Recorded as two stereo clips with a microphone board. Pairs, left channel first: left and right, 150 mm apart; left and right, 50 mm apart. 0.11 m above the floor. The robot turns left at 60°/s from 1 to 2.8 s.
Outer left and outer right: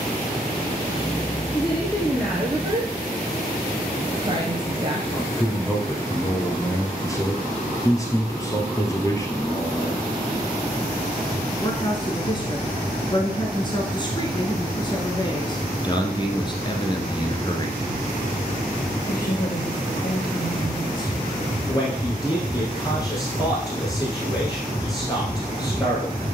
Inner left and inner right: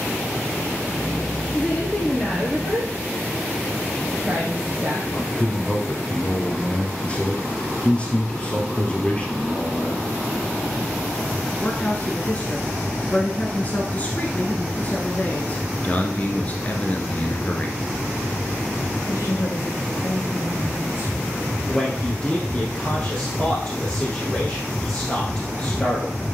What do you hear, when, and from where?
1.5 s a woman speaking: 35° left (ahead or behind), 2 m; by 5.0 s 25° right (ahead or behind), 2 m
5.1 s a man speaking: 20° left (ahead or behind), 1.9 m
11.5 s a woman speaking: 30° left (ahead or behind), 1.4 m
15.8 s a man speaking: 30° left (ahead or behind), 1.5 m
19.1 s a woman speaking: 70° left (ahead or behind), 4 m
21.7 s a man speaking: 25° left (ahead or behind), 3 m